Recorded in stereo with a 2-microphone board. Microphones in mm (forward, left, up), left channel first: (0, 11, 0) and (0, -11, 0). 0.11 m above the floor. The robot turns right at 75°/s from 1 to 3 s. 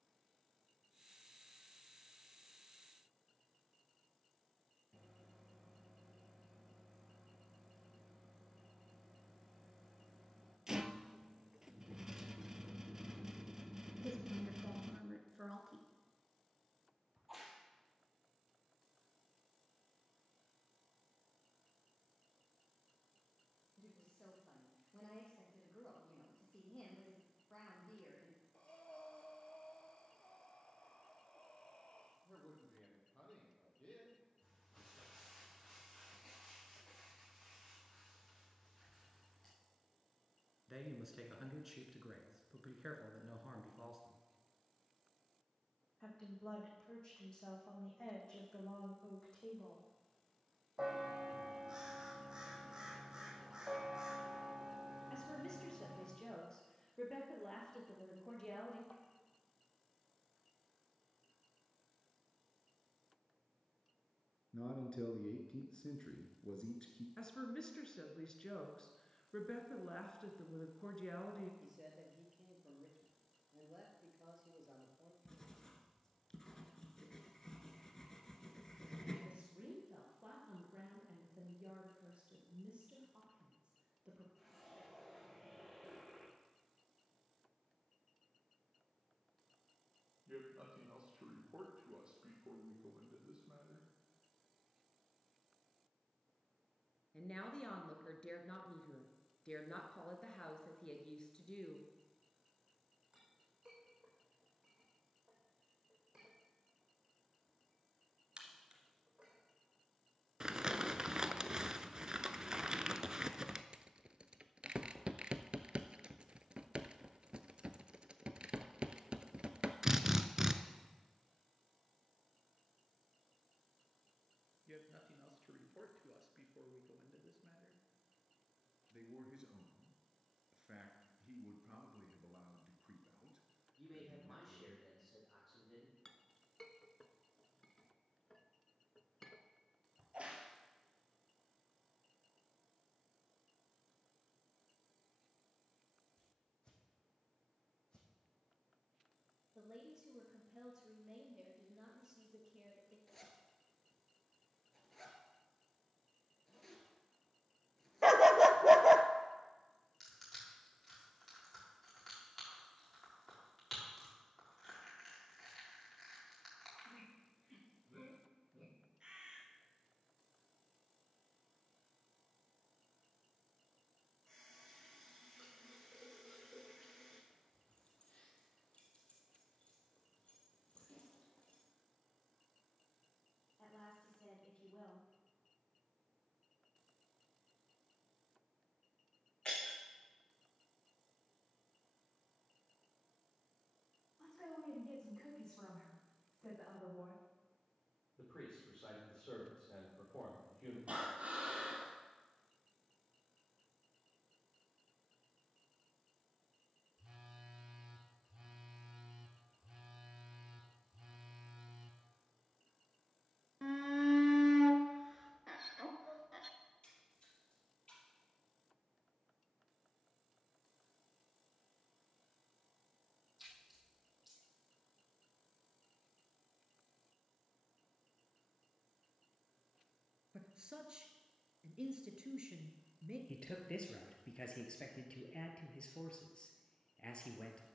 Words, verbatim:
This wonderful moment for all people. It was so funny. When I expected a girl, you know, to see him with his brown beard and... There wouldn't be any punning if I did. Today you must take a hundred sheep to graze, but be careful that no harm befalls them. Captain Blood perched himself on the edge of the long oak table. As for Mister Sedley's jokes, Rebecca laughed at them with a cordiality. Not until the eighteenth century was each keep... As for Mister Sedley's jokes, Rebecca laughed at them with a cordiality. He said that he came from Richmond and left because he was on a point. And a scream fell flat on the ground, and within a yard of her stood Mister Hawkins, the proprietor. You have nothing else to report to us before we go into this matter? And now the onlooker dared not meet her, dared not call at the house as he had used to do. You have nothing else to report to us before we go into this matter? They were his own, a fact he would probably have allowed to creep out. You may have my share then, said Oxenden. The ladies who were compelled to remain there did not receive the care that they... At last he said, if you will. Let's go in and get some cookies from her, said the other boy. The priest recited the service and performed the funeral. But such an institution may... He took this route because he expected to add to his forces as he went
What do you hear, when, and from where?
4.9 s a microwave: centre (ahead or behind), 2 m
10.7 s a rattle: 25° right (ahead or behind), 0.7 m
14.0 s a woman speaking: 20° right (ahead or behind), 1.5 m
17.2 s a crack: 10° right (ahead or behind), 2.5 m
23.8 s a woman speaking: 40° left (ahead or behind), 4.5 m
28.5 s breathing: 55° left (ahead or behind), 1.2 m
32.2 s a man speaking: 45° left (ahead or behind), 3.5 m
34.4 s crumpling: 15° left (ahead or behind), 5.5 m
40.7 s a man speaking: 15° right (ahead or behind), 1.7 m
46.0 s a woman speaking: 35° left (ahead or behind), 5 m
50.8 s a bell: 30° right (ahead or behind), 2.5 m
55.1 s a woman speaking: 25° left (ahead or behind), 3 m
58.9 s tapping: 60° left (ahead or behind), 1.7 m
64.5 s a man speaking: 35° left (ahead or behind), 1.2 m
67.2 s a woman speaking: 30° left (ahead or behind), 1.5 m
71.6 s a man speaking: 15° right (ahead or behind), 2.5 m
75.2 s writing: 20° left (ahead or behind), 1.5 m
79.2 s a woman speaking: 55° right (ahead or behind), 2.5 m
84.4 s a zipper: 10° right (ahead or behind), 6.5 m
90.3 s a man speaking: 40° right (ahead or behind), 3.5 m
97.1 s a woman speaking: 35° left (ahead or behind), 1.5 m
103.1 s a clink: 40° right (ahead or behind), 4 m
108.4 s a crack: 40° right (ahead or behind), 1.9 m
110.4 s crumpling: 35° right (ahead or behind), 0.6 m
113.7 s a rattle: 50° right (ahead or behind), 0.6 m
119.8 s a drill: 25° right (ahead or behind), 0.6 m
124.7 s a man speaking: 5° right (ahead or behind), 1.8 m
128.9 s a man speaking: 30° right (ahead or behind), 1.8 m
133.8 s a man speaking: centre (ahead or behind), 6 m
136.1 s a clink: 20° left (ahead or behind), 0.9 m
140.0 s a crack: 60° right (ahead or behind), 2 m
146.2 s a whoosh: 45° left (ahead or behind), 3 m
149.6 s a woman speaking: 20° right (ahead or behind), 3.5 m
153.1 s a zipper: 10° left (ahead or behind), 2 m
158.0 s a dog barking: 20° right (ahead or behind), 0.6 m
160.0 s crushing: 10° left (ahead or behind), 6.5 m
166.8 s a squeak: centre (ahead or behind), 5.5 m
169.0 s a bird: 40° right (ahead or behind), 2 m
174.3 s a running tap: 25° left (ahead or behind), 4.5 m
177.3 s keys jangling: 55° left (ahead or behind), 2.5 m
183.6 s a woman speaking: 40° left (ahead or behind), 4 m
189.4 s breaking glass: 30° left (ahead or behind), 3.5 m
194.2 s a woman speaking: 35° left (ahead or behind), 7 m
198.2 s a man speaking: 35° left (ahead or behind), 6 m
200.9 s breathing: 65° right (ahead or behind), 3 m
207.0 s a phone buzzing: 30° right (ahead or behind), 1.8 m
213.6 s a shout: 10° right (ahead or behind), 1.3 m
216.6 s a splash: 50° left (ahead or behind), 3.5 m
223.4 s a splash: 5° right (ahead or behind), 3 m
230.3 s a man speaking: 40° right (ahead or behind), 1.5 m
233.3 s a man speaking: 45° left (ahead or behind), 1.8 m